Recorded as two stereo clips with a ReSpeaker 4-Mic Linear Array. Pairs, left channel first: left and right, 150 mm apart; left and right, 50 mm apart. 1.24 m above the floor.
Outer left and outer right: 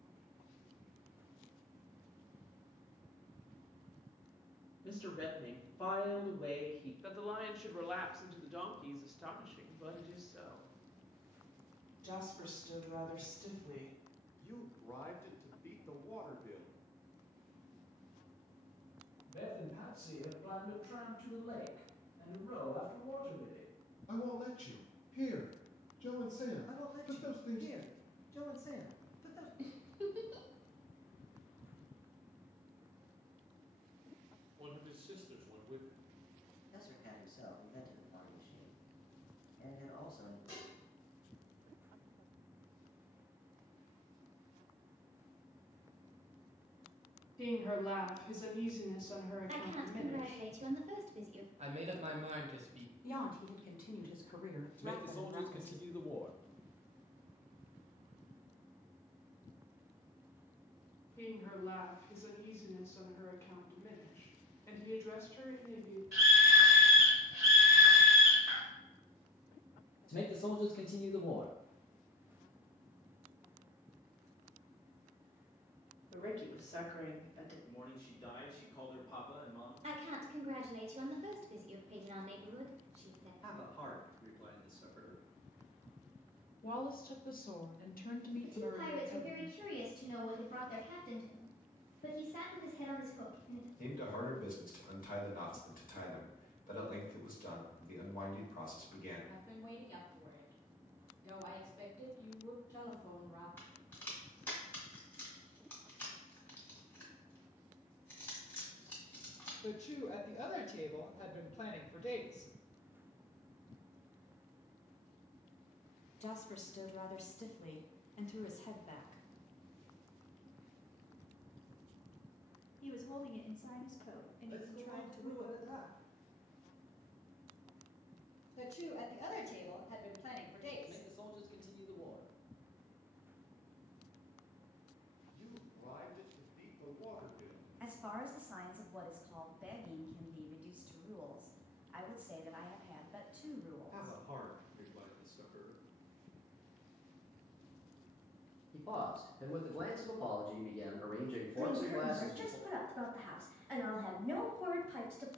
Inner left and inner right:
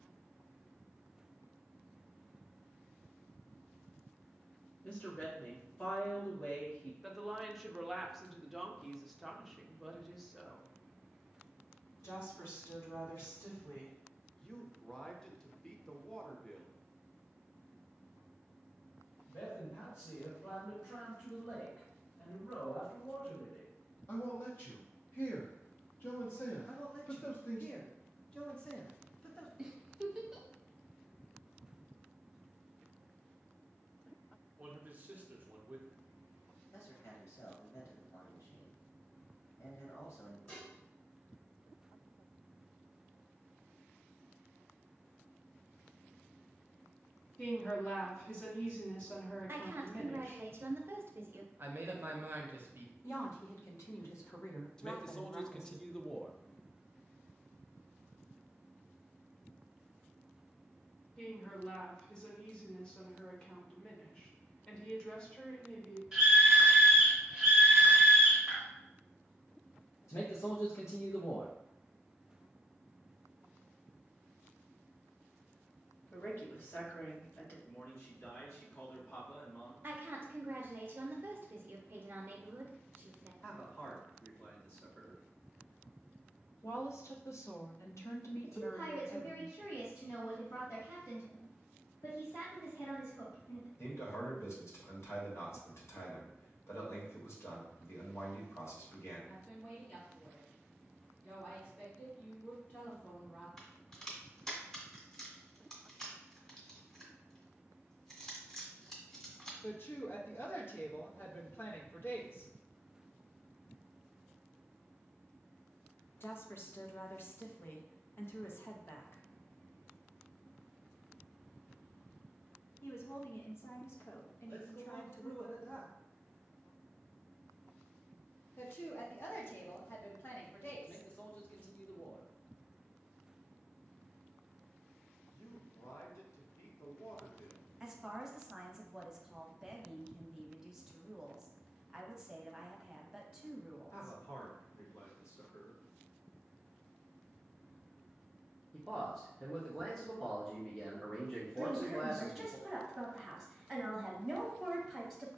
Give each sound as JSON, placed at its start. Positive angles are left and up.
{"t": 4.8, "sound": "a woman speaking", "side_deg": 30, "distance_m": 1.5}
{"t": 7.0, "sound": "a woman speaking", "side_deg": 0, "distance_m": 0.6}
{"t": 12.0, "sound": "a woman speaking", "side_deg": 60, "distance_m": 1.7}
{"t": 14.4, "sound": "a man speaking", "side_deg": 15, "distance_m": 0.7}
{"t": 19.3, "sound": "a man speaking", "side_deg": 65, "distance_m": 1.7}
{"t": 24.1, "sound": "a man speaking", "side_deg": 50, "distance_m": 0.7}
{"t": 26.7, "sound": "a man speaking", "side_deg": 20, "distance_m": 0.5}
{"t": 29.6, "sound": "a giggle", "side_deg": -10, "distance_m": 0.8}
{"t": 34.6, "sound": "a man speaking", "side_deg": -40, "distance_m": 0.7}
{"t": 36.7, "sound": "a man speaking", "side_deg": 80, "distance_m": 1.2}
{"t": 40.5, "sound": "dishes clattering", "side_deg": 25, "distance_m": 1.5}
{"t": 47.4, "sound": "a woman speaking", "side_deg": 30, "distance_m": 1.7}
{"t": 49.5, "sound": "a woman speaking", "side_deg": -50, "distance_m": 0.5}
{"t": 51.6, "sound": "a man speaking", "side_deg": -50, "distance_m": 0.7}
{"t": 53.0, "sound": "a woman speaking", "side_deg": 75, "distance_m": 1.0}
{"t": 54.8, "sound": "a man speaking", "side_deg": 10, "distance_m": 0.5}
{"t": 61.2, "sound": "a woman speaking", "side_deg": 15, "distance_m": 1.0}
{"t": 66.1, "sound": "a scream", "side_deg": 0, "distance_m": 0.8}
{"t": 70.1, "sound": "a man speaking", "side_deg": 80, "distance_m": 0.6}
{"t": 76.1, "sound": "a woman speaking", "side_deg": 50, "distance_m": 1.5}
{"t": 77.7, "sound": "a man speaking", "side_deg": 30, "distance_m": 1.7}
{"t": 79.8, "sound": "a woman speaking", "side_deg": -45, "distance_m": 0.6}
{"t": 83.4, "sound": "a man speaking", "side_deg": 30, "distance_m": 1.5}
{"t": 86.6, "sound": "a woman speaking", "side_deg": 75, "distance_m": 0.7}
{"t": 88.4, "sound": "a woman speaking", "side_deg": 70, "distance_m": 1.1}
{"t": 93.8, "sound": "a man speaking", "side_deg": 70, "distance_m": 1.5}
{"t": 99.3, "sound": "a woman speaking", "side_deg": 30, "distance_m": 1.0}
{"t": 103.6, "sound": "a crack", "side_deg": 15, "distance_m": 1.3}
{"t": 109.6, "sound": "a woman speaking", "side_deg": 50, "distance_m": 0.8}
{"t": 116.2, "sound": "a woman speaking", "side_deg": 50, "distance_m": 0.6}
{"t": 122.8, "sound": "a woman speaking", "side_deg": 60, "distance_m": 0.7}
{"t": 124.5, "sound": "a man speaking", "side_deg": 60, "distance_m": 1.2}
{"t": 128.6, "sound": "a woman speaking", "side_deg": 50, "distance_m": 0.9}
{"t": 130.8, "sound": "a man speaking", "side_deg": 30, "distance_m": 0.9}
{"t": 135.3, "sound": "a man speaking", "side_deg": 80, "distance_m": 0.9}
{"t": 137.8, "sound": "a woman speaking", "side_deg": -10, "distance_m": 0.8}
{"t": 143.9, "sound": "a man speaking", "side_deg": 80, "distance_m": 1.1}
{"t": 148.7, "sound": "a man speaking", "side_deg": 10, "distance_m": 0.7}
{"t": 151.6, "sound": "a woman speaking", "side_deg": 5, "distance_m": 1.1}